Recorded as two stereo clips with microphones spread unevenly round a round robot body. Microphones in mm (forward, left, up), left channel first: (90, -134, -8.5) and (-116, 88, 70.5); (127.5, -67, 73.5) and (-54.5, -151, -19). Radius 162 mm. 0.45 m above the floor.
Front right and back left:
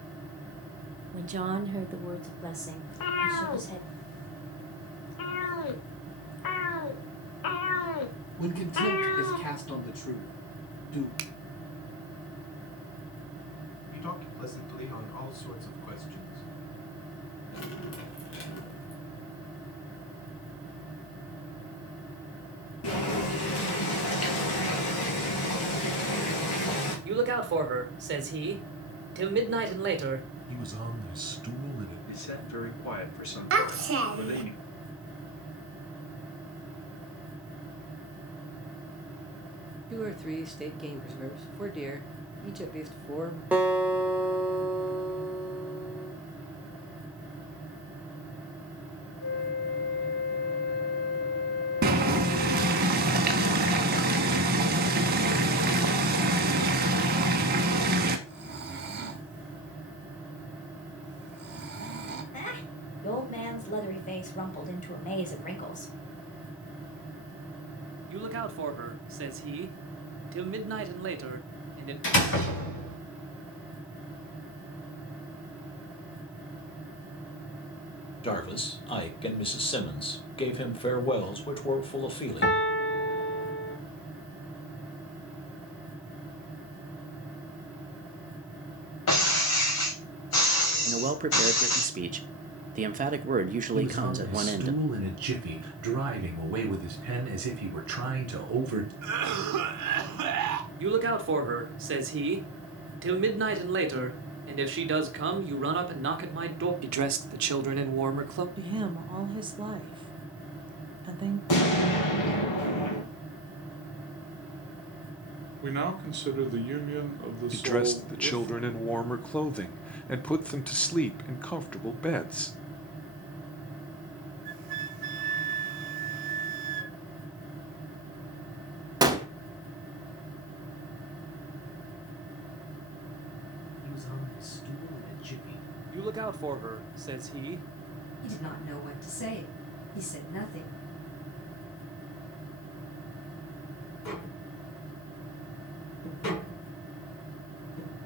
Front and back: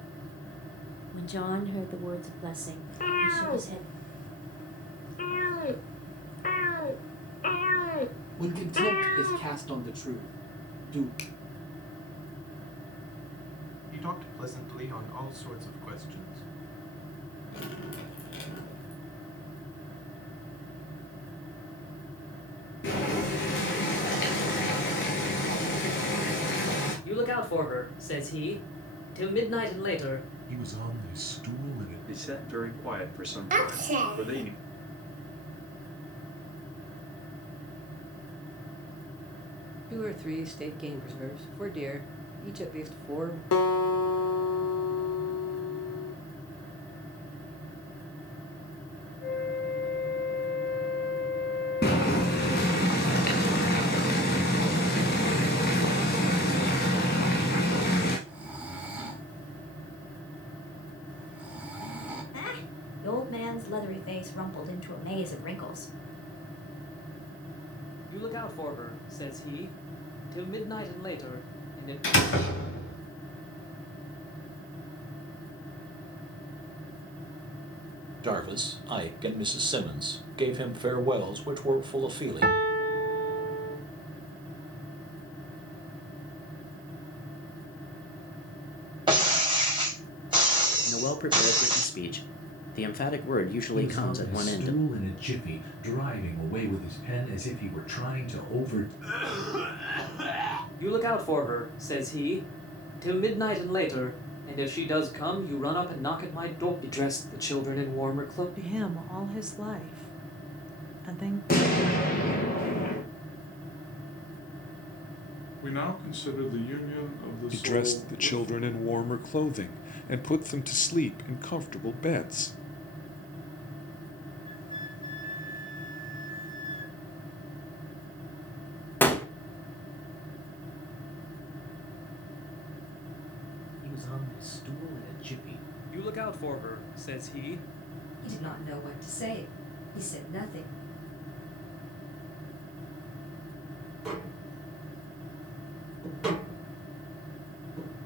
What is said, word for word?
When John heard the words of blessing, he shook his head. When contempt is cast on the true, do. He talked pleasantly on all sorts of questions. You look out for her, says he, till midnight and later. He was on the stool and it... He sat very quiet for some time, for they... Two or three state game preserves for deer, each at least four. The old man's leathery face rumpled into a maze of wrinkles. You look out for her, says he, till midnight and later, and it... Jarvis, Ike, and Missus Simmons gave him farewells which were full of feeling. In a well-prepared written speech, the emphatic word usually comes at one end. He was on his stool in a jiffy, driving away with his pen as if he were trying to over... You look out for her, says he, till midnight and later, and if she does come, you run up and knock at my door. He dressed the children in warmer clothes. To him all his life. And then... We now consider the union of the soul... He dressed the children in warmer clothing, and put them to sleep in comfortable beds. You look out for her, says he. He did not know what to say. He said nothing.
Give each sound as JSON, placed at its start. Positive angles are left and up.
{"t": 1.1, "sound": "a woman speaking", "azimuth_deg": 65, "distance_m": 1.0}
{"t": 2.9, "sound": "a cat meowing", "azimuth_deg": -30, "distance_m": 1.0}
{"t": 8.4, "sound": "a man speaking", "azimuth_deg": -50, "distance_m": 4.0}
{"t": 11.2, "sound": "a finger snap", "azimuth_deg": 105, "distance_m": 0.8}
{"t": 13.9, "sound": "a man speaking", "azimuth_deg": -75, "distance_m": 5.5}
{"t": 17.5, "sound": "dripping", "azimuth_deg": 0, "distance_m": 3.0}
{"t": 22.8, "sound": "boiling", "azimuth_deg": 0, "distance_m": 3.0}
{"t": 27.1, "sound": "a man speaking", "azimuth_deg": 75, "distance_m": 1.8}
{"t": 30.5, "sound": "a man speaking", "azimuth_deg": -145, "distance_m": 2.5}
{"t": 32.1, "sound": "a man speaking", "azimuth_deg": -75, "distance_m": 5.0}
{"t": 33.5, "sound": "a child speaking", "azimuth_deg": -175, "distance_m": 1.3}
{"t": 39.9, "sound": "a man speaking", "azimuth_deg": -115, "distance_m": 1.0}
{"t": 43.5, "sound": "a guitar", "azimuth_deg": 40, "distance_m": 1.5}
{"t": 49.2, "sound": "a flute", "azimuth_deg": -5, "distance_m": 4.0}
{"t": 51.8, "sound": "boiling", "azimuth_deg": 75, "distance_m": 0.8}
{"t": 58.3, "sound": "snoring", "azimuth_deg": -170, "distance_m": 1.6}
{"t": 62.3, "sound": "a woman speaking", "azimuth_deg": 10, "distance_m": 2.5}
{"t": 68.1, "sound": "a man speaking", "azimuth_deg": 135, "distance_m": 1.0}
{"t": 72.0, "sound": "a door slam", "azimuth_deg": 0, "distance_m": 3.5}
{"t": 78.2, "sound": "a man speaking", "azimuth_deg": -110, "distance_m": 2.0}
{"t": 82.4, "sound": "a piano", "azimuth_deg": -105, "distance_m": 1.4}
{"t": 89.1, "sound": "breaking glass", "azimuth_deg": -85, "distance_m": 5.0}
{"t": 90.8, "sound": "a man speaking", "azimuth_deg": 70, "distance_m": 0.8}
{"t": 93.7, "sound": "a man speaking", "azimuth_deg": 85, "distance_m": 2.0}
{"t": 99.0, "sound": "a cough", "azimuth_deg": 145, "distance_m": 1.0}
{"t": 100.8, "sound": "a man speaking", "azimuth_deg": 140, "distance_m": 1.4}
{"t": 106.8, "sound": "a man speaking", "azimuth_deg": 125, "distance_m": 1.1}
{"t": 108.6, "sound": "a woman speaking", "azimuth_deg": -140, "distance_m": 1.2}
{"t": 111.5, "sound": "an explosion", "azimuth_deg": -15, "distance_m": 4.0}
{"t": 115.6, "sound": "a man speaking", "azimuth_deg": 70, "distance_m": 1.5}
{"t": 117.5, "sound": "a man speaking", "azimuth_deg": -35, "distance_m": 0.7}
{"t": 124.5, "sound": "a flute", "azimuth_deg": 100, "distance_m": 0.6}
{"t": 129.0, "sound": "a gunshot", "azimuth_deg": -130, "distance_m": 1.1}
{"t": 133.8, "sound": "a man speaking", "azimuth_deg": -70, "distance_m": 2.0}
{"t": 135.9, "sound": "a man speaking", "azimuth_deg": 35, "distance_m": 0.7}
{"t": 138.2, "sound": "a woman speaking", "azimuth_deg": -10, "distance_m": 3.0}
{"t": 144.0, "sound": "tapping", "azimuth_deg": -75, "distance_m": 4.0}